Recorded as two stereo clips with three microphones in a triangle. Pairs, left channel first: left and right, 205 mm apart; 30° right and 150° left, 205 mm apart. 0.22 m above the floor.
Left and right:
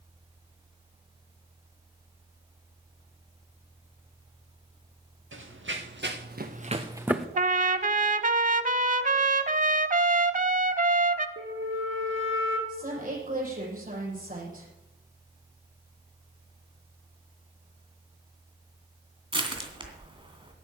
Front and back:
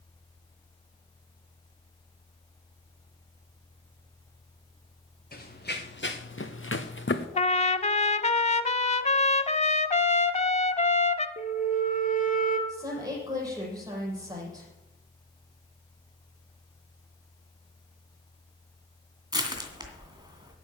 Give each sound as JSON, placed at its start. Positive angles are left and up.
{"t": 5.3, "sound": "running footsteps", "azimuth_deg": -75, "distance_m": 3.0}
{"t": 7.4, "sound": "a trumpet", "azimuth_deg": -70, "distance_m": 0.7}
{"t": 11.4, "sound": "a flute", "azimuth_deg": -80, "distance_m": 1.9}
{"t": 12.7, "sound": "a woman speaking", "azimuth_deg": -140, "distance_m": 6.5}
{"t": 19.3, "sound": "crushing", "azimuth_deg": -145, "distance_m": 2.5}